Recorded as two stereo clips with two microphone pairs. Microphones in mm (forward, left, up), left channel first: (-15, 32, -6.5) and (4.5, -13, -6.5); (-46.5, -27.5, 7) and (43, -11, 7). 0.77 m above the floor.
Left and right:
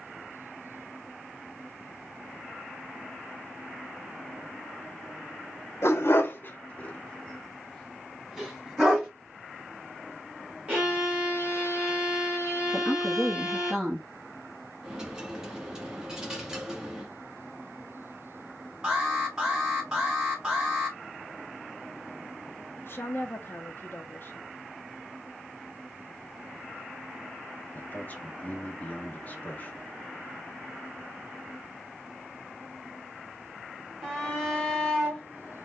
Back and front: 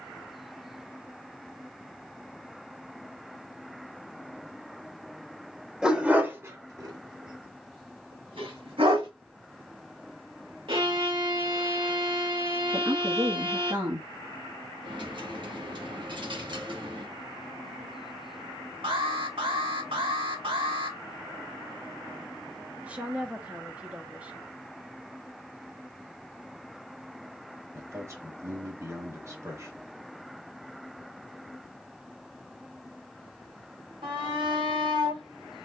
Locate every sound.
5.8 s a dog barking: 90° left, 1.0 m; by 9.1 s 10° left, 1.8 m
10.7 s a violin: straight ahead, 2.0 m
12.7 s a woman speaking: 20° left, 1.0 m
14.8 s a dropped coin: 10° left, 1.2 m
18.8 s an alarm: 10° left, 2 m
22.8 s a woman speaking: 80° left, 0.7 m
27.7 s a man speaking: 60° left, 1.3 m
34.0 s a shout: 20° left, 2.5 m